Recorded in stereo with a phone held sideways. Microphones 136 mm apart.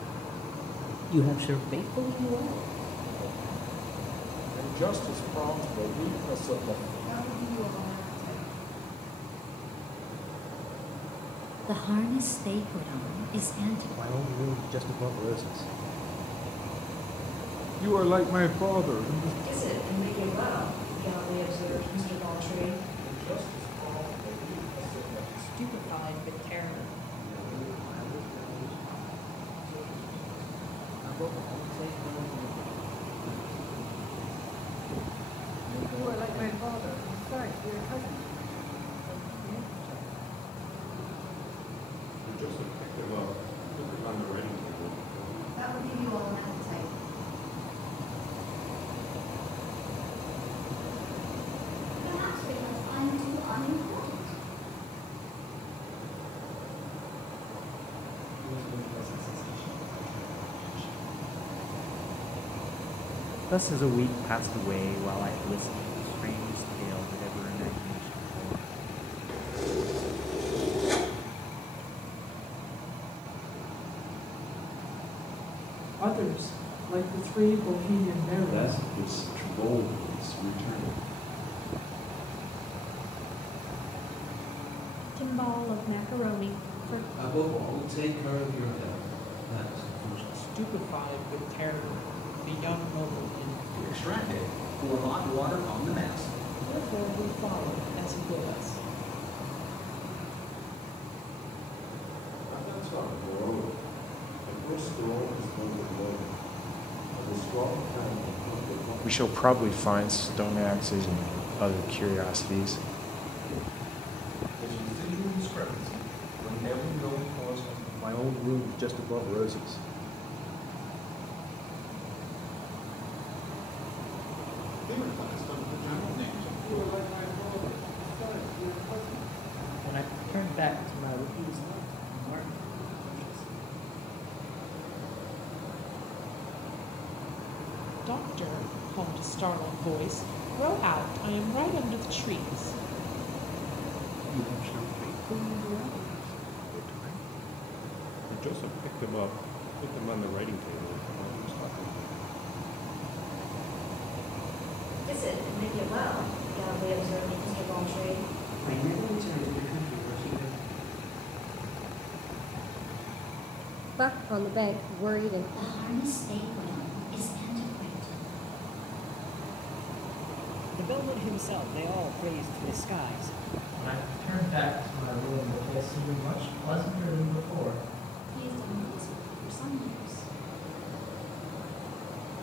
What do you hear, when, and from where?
1.1 s a man speaking: 40° left (ahead or behind), 0.8 m; by 3.7 s 65° right (ahead or behind), 2 m
4.5 s a man speaking: 30° left (ahead or behind), 1.6 m
7.1 s a woman speaking: 60° left (ahead or behind), 1.5 m
11.7 s a woman speaking: 15° right (ahead or behind), 1.1 m
14.0 s a man speaking: 30° right (ahead or behind), 0.8 m
17.8 s a man speaking: 5° right (ahead or behind), 0.8 m
19.4 s a woman speaking: 40° right (ahead or behind), 5 m
23.0 s a man speaking: 70° right (ahead or behind), 7 m
25.4 s a woman speaking: 70° left (ahead or behind), 1.7 m
27.1 s a man speaking: 40° right (ahead or behind), 7 m
31.0 s a man speaking: 25° right (ahead or behind), 1.2 m
36.0 s a man speaking: 5° left (ahead or behind), 1.7 m
42.3 s a man speaking: 50° left (ahead or behind), 3 m
45.6 s a woman speaking: 50° right (ahead or behind), 6.5 m
52.0 s a woman speaking: 75° right (ahead or behind), 2.5 m
58.4 s a man speaking: 70° right (ahead or behind), 4.5 m
63.5 s a man speaking: 15° left (ahead or behind), 0.7 m
69.3 s keys jangling: centre (ahead or behind), 1.7 m
76.0 s a woman speaking: 15° right (ahead or behind), 2.5 m
78.5 s a man speaking: 50° left (ahead or behind), 2.5 m
85.2 s a woman speaking: 45° left (ahead or behind), 1.2 m
87.2 s a man speaking: 80° left, 3 m
90.3 s a woman speaking: 55° left (ahead or behind), 1.4 m
93.7 s a man speaking: 5° left (ahead or behind), 2.5 m
96.7 s a woman speaking: 50° left (ahead or behind), 1.6 m
102.5 s a man speaking: 75° left (ahead or behind), 4.5 m
109.0 s a man speaking: 5° left (ahead or behind), 0.7 m
114.6 s a man speaking: 15° left (ahead or behind), 3.5 m
118.0 s a man speaking: 30° right (ahead or behind), 1.1 m
124.9 s a man speaking: 35° left (ahead or behind), 3.5 m
126.6 s a man speaking: 60° left (ahead or behind), 2.5 m
129.9 s a man speaking: 75° left (ahead or behind), 0.8 m
131.4 s a man speaking: 80° right, 2.0 m
138.1 s a woman speaking: 50° left (ahead or behind), 1.0 m
144.3 s a man speaking: 5° right (ahead or behind), 0.8 m
148.3 s a man speaking: 55° left (ahead or behind), 0.7 m
155.1 s a woman speaking: 15° right (ahead or behind), 5 m
158.6 s a man speaking: 75° left (ahead or behind), 2.5 m
164.0 s a woman speaking: 35° right (ahead or behind), 0.7 m
165.6 s a woman speaking: 40° left (ahead or behind), 3.5 m
170.7 s a man speaking: 60° right (ahead or behind), 0.7 m
173.8 s a man speaking: 65° right (ahead or behind), 7.5 m
178.3 s a woman speaking: 35° left (ahead or behind), 2.5 m